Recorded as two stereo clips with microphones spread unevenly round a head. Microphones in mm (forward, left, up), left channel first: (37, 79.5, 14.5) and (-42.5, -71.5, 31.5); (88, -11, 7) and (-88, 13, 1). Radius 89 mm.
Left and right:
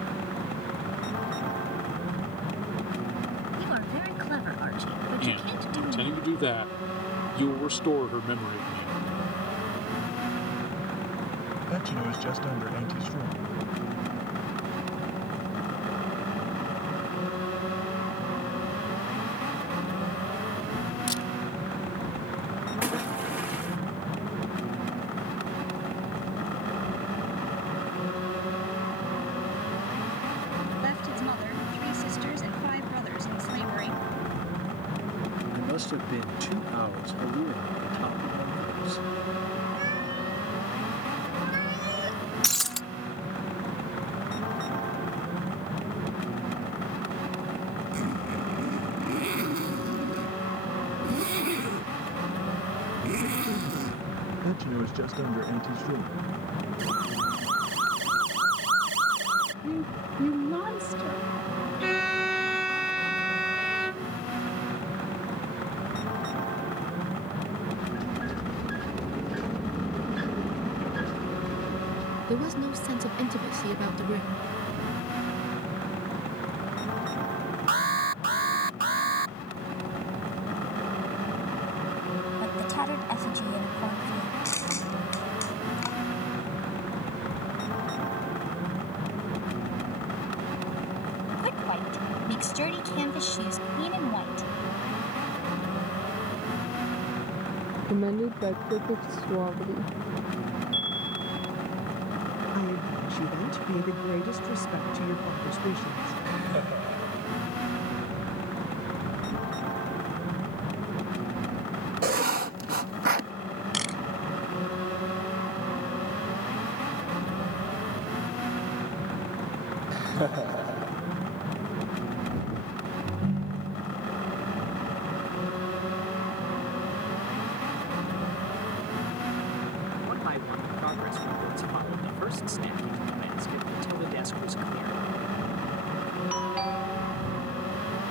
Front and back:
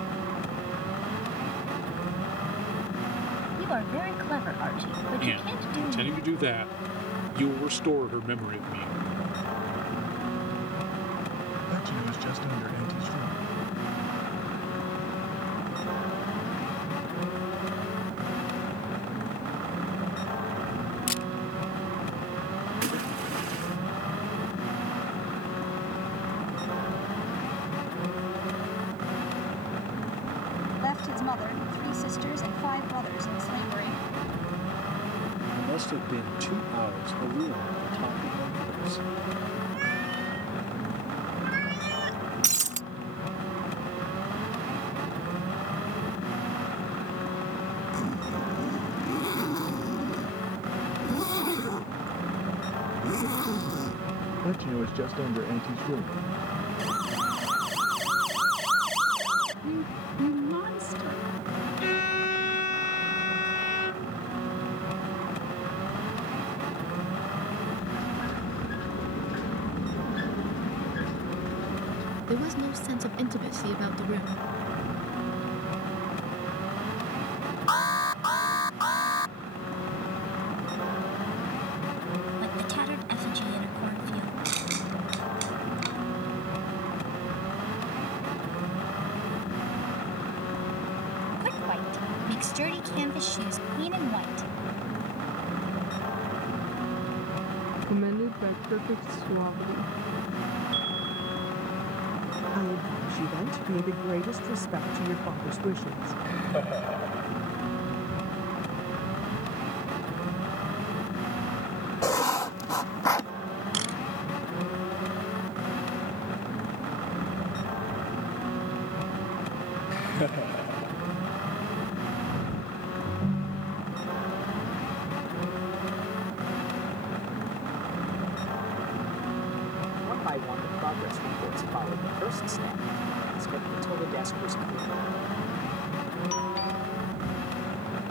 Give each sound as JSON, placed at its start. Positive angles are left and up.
{"t": 3.6, "sound": "a woman speaking", "azimuth_deg": -105}
{"t": 5.2, "sound": "a man speaking", "azimuth_deg": 125}
{"t": 11.7, "sound": "a man speaking", "azimuth_deg": 145}
{"t": 21.1, "sound": "a camera shutter", "azimuth_deg": 0}
{"t": 22.8, "sound": "a splash", "azimuth_deg": 160}
{"t": 30.8, "sound": "a woman speaking", "azimuth_deg": -80}
{"t": 35.5, "sound": "a man speaking", "azimuth_deg": -140}
{"t": 39.7, "sound": "a cat meowing", "azimuth_deg": 180}
{"t": 42.4, "sound": "breaking glass", "azimuth_deg": 160}
{"t": 47.9, "sound": "a zipper", "azimuth_deg": -80}
{"t": 54.4, "sound": "a man speaking", "azimuth_deg": -105}
{"t": 56.8, "sound": "a siren", "azimuth_deg": -100}
{"t": 59.6, "sound": "a woman speaking", "azimuth_deg": 160}
{"t": 61.8, "sound": "a violin", "azimuth_deg": -35}
{"t": 67.7, "sound": "a sliding door", "azimuth_deg": -30}
{"t": 72.3, "sound": "a woman speaking", "azimuth_deg": -160}
{"t": 77.7, "sound": "an alarm", "azimuth_deg": -75}
{"t": 82.4, "sound": "a woman speaking", "azimuth_deg": 135}
{"t": 84.4, "sound": "crushing", "azimuth_deg": 140}
{"t": 91.4, "sound": "a woman speaking", "azimuth_deg": 120}
{"t": 97.8, "sound": "a woman speaking", "azimuth_deg": 175}
{"t": 100.7, "sound": "a chime", "azimuth_deg": 160}
{"t": 102.5, "sound": "a woman speaking", "azimuth_deg": 95}
{"t": 106.2, "sound": "laughter", "azimuth_deg": -90}
{"t": 112.0, "sound": "writing", "azimuth_deg": -80}
{"t": 113.7, "sound": "a camera shutter", "azimuth_deg": 155}
{"t": 119.9, "sound": "laughter", "azimuth_deg": -50}
{"t": 123.0, "sound": "a ringtone", "azimuth_deg": -110}
{"t": 130.1, "sound": "a man speaking", "azimuth_deg": -115}
{"t": 136.3, "sound": "a doorbell", "azimuth_deg": -35}